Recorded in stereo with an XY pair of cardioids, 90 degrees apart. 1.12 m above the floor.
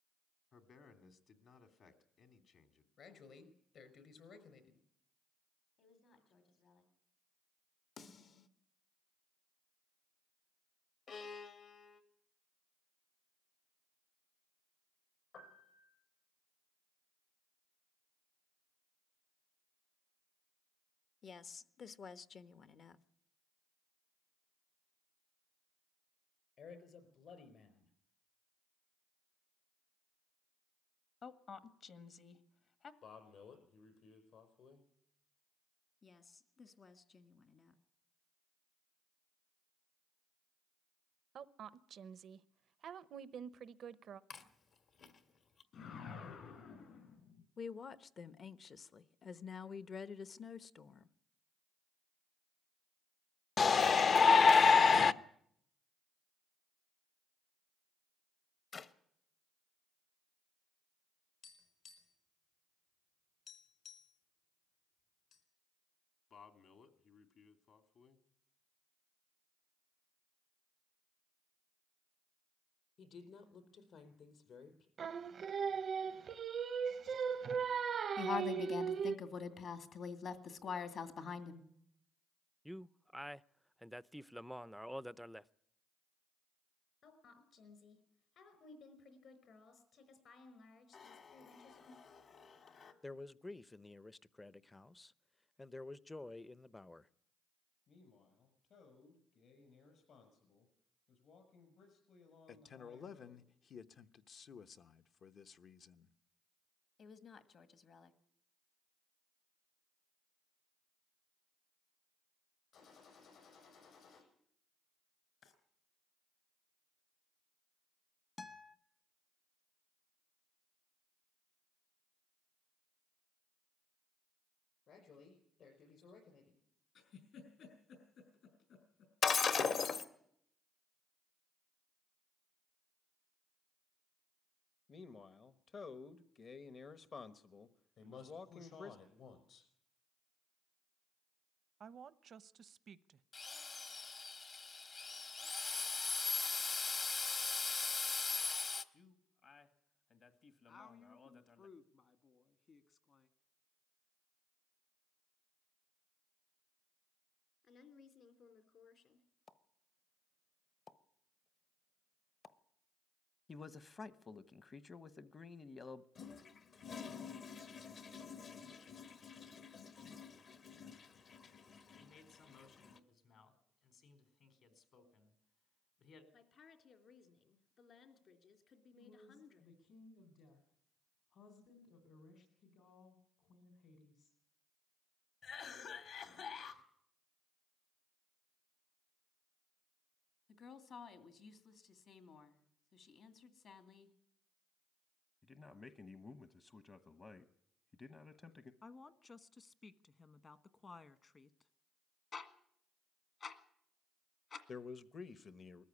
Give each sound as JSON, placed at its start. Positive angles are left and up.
{"t": 0.5, "sound": "a man speaking", "azimuth_deg": 60, "distance_m": 2.5}
{"t": 3.0, "sound": "a man speaking", "azimuth_deg": 65, "distance_m": 5.0}
{"t": 5.8, "sound": "a woman speaking", "azimuth_deg": 70, "distance_m": 3.5}
{"t": 8.0, "sound": "a snare drum", "azimuth_deg": 65, "distance_m": 1.4}
{"t": 11.1, "sound": "a violin", "azimuth_deg": 60, "distance_m": 1.8}
{"t": 15.3, "sound": "a piano", "azimuth_deg": 65, "distance_m": 6.5}
{"t": 21.2, "sound": "a woman speaking", "azimuth_deg": 55, "distance_m": 1.1}
{"t": 26.6, "sound": "a man speaking", "azimuth_deg": 65, "distance_m": 4.0}
{"t": 31.2, "sound": "a woman speaking", "azimuth_deg": 55, "distance_m": 1.7}
{"t": 33.0, "sound": "a man speaking", "azimuth_deg": 65, "distance_m": 6.0}
{"t": 36.0, "sound": "a woman speaking", "azimuth_deg": 45, "distance_m": 1.6}
{"t": 41.4, "sound": "a woman speaking", "azimuth_deg": -65, "distance_m": 0.8}
{"t": 44.3, "sound": "chewing", "azimuth_deg": 65, "distance_m": 1.7}
{"t": 45.7, "sound": "a whoosh", "azimuth_deg": 70, "distance_m": 6.0}
{"t": 47.6, "sound": "a woman speaking", "azimuth_deg": 50, "distance_m": 1.0}
{"t": 53.6, "sound": "a shout", "azimuth_deg": 50, "distance_m": 0.9}
{"t": 58.7, "sound": "a clap", "azimuth_deg": 50, "distance_m": 1.2}
{"t": 61.4, "sound": "tapping", "azimuth_deg": 65, "distance_m": 4.0}
{"t": 66.3, "sound": "a man speaking", "azimuth_deg": 60, "distance_m": 2.5}
{"t": 73.0, "sound": "a woman speaking", "azimuth_deg": 60, "distance_m": 4.5}
{"t": 75.0, "sound": "singing", "azimuth_deg": -55, "distance_m": 0.8}
{"t": 78.2, "sound": "a woman speaking", "azimuth_deg": 60, "distance_m": 2.5}
{"t": 82.7, "sound": "a man speaking", "azimuth_deg": 0, "distance_m": 0.5}
{"t": 87.0, "sound": "a woman speaking", "azimuth_deg": 65, "distance_m": 5.0}
{"t": 90.9, "sound": "a zipper", "azimuth_deg": 55, "distance_m": 2.0}
{"t": 93.0, "sound": "a man speaking", "azimuth_deg": 20, "distance_m": 0.7}
{"t": 97.9, "sound": "a man speaking", "azimuth_deg": 65, "distance_m": 6.5}
{"t": 102.5, "sound": "a man speaking", "azimuth_deg": 60, "distance_m": 1.0}
{"t": 107.0, "sound": "a woman speaking", "azimuth_deg": 60, "distance_m": 1.9}
{"t": 112.7, "sound": "a gunshot", "azimuth_deg": 65, "distance_m": 7.5}
{"t": 115.4, "sound": "a drawer", "azimuth_deg": 65, "distance_m": 4.5}
{"t": 118.4, "sound": "a guitar", "azimuth_deg": 35, "distance_m": 1.1}
{"t": 124.9, "sound": "a man speaking", "azimuth_deg": 65, "distance_m": 6.5}
{"t": 127.0, "sound": "a giggle", "azimuth_deg": 70, "distance_m": 6.5}
{"t": 129.2, "sound": "breaking glass", "azimuth_deg": 65, "distance_m": 1.7}
{"t": 134.9, "sound": "a man speaking", "azimuth_deg": 50, "distance_m": 1.2}
{"t": 138.0, "sound": "a man speaking", "azimuth_deg": 65, "distance_m": 5.5}
{"t": 141.8, "sound": "a woman speaking", "azimuth_deg": -55, "distance_m": 0.8}
{"t": 143.3, "sound": "a drill", "azimuth_deg": 45, "distance_m": 1.2}
{"t": 148.9, "sound": "a man speaking", "azimuth_deg": 60, "distance_m": 2.0}
{"t": 150.7, "sound": "a woman speaking", "azimuth_deg": 50, "distance_m": 1.8}
{"t": 157.6, "sound": "a woman speaking", "azimuth_deg": 65, "distance_m": 3.5}
{"t": 159.5, "sound": "a pop", "azimuth_deg": 45, "distance_m": 1.1}
{"t": 163.5, "sound": "a man speaking", "azimuth_deg": 40, "distance_m": 1.2}
{"t": 166.2, "sound": "a toilet flushing", "azimuth_deg": 60, "distance_m": 1.4}
{"t": 172.0, "sound": "a man speaking", "azimuth_deg": 70, "distance_m": 4.5}
{"t": 176.3, "sound": "a woman speaking", "azimuth_deg": 60, "distance_m": 3.5}
{"t": 178.9, "sound": "a woman speaking", "azimuth_deg": 70, "distance_m": 4.0}
{"t": 185.4, "sound": "a cough", "azimuth_deg": 65, "distance_m": 2.5}
{"t": 190.5, "sound": "a woman speaking", "azimuth_deg": 65, "distance_m": 2.5}
{"t": 195.4, "sound": "a man speaking", "azimuth_deg": 35, "distance_m": 1.1}
{"t": 198.8, "sound": "a woman speaking", "azimuth_deg": 35, "distance_m": 1.2}
{"t": 202.3, "sound": "ticking", "azimuth_deg": 50, "distance_m": 1.8}
{"t": 204.7, "sound": "a man speaking", "azimuth_deg": 50, "distance_m": 1.1}